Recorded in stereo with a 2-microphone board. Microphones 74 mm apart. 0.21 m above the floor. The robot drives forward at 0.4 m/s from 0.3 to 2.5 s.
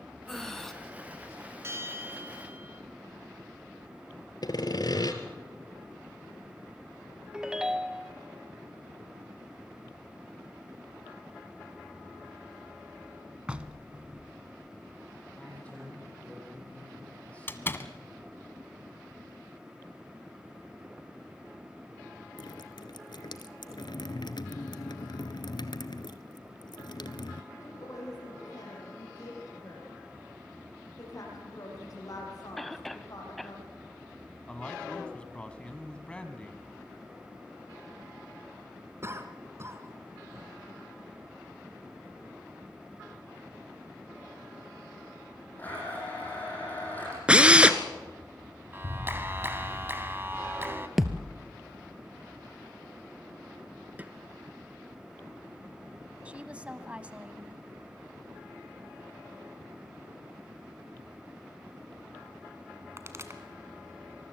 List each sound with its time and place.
0.3 s breathing: 5° left (ahead or behind), 1.6 m
1.6 s a bell: 35° right (ahead or behind), 1.6 m; by 2.8 s 30° right (ahead or behind), 1.9 m
4.4 s sawing: 60° left (ahead or behind), 2 m
7.3 s a ringtone: 10° right (ahead or behind), 0.7 m
13.5 s knocking: 15° right (ahead or behind), 1.0 m
15.3 s a man speaking: 15° left (ahead or behind), 8 m
17.5 s a door slam: 30° left (ahead or behind), 1.2 m
22.4 s dripping: 70° left (ahead or behind), 0.9 m
27.5 s a woman speaking: 50° left (ahead or behind), 9 m
32.6 s a cough: centre (ahead or behind), 1.0 m
34.5 s a man speaking: 15° left (ahead or behind), 1.9 m
39.0 s a cough: 35° right (ahead or behind), 2.5 m
45.6 s a blender: 20° left (ahead or behind), 8.5 m
47.3 s a drill: 15° right (ahead or behind), 1.1 m
48.7 s a clap: 30° right (ahead or behind), 1.5 m
51.0 s a thud: 5° right (ahead or behind), 1.3 m
54.0 s a snare drum: 20° right (ahead or behind), 0.8 m
56.2 s a woman speaking: 15° right (ahead or behind), 1.3 m
63.0 s a pop: 35° right (ahead or behind), 1.9 m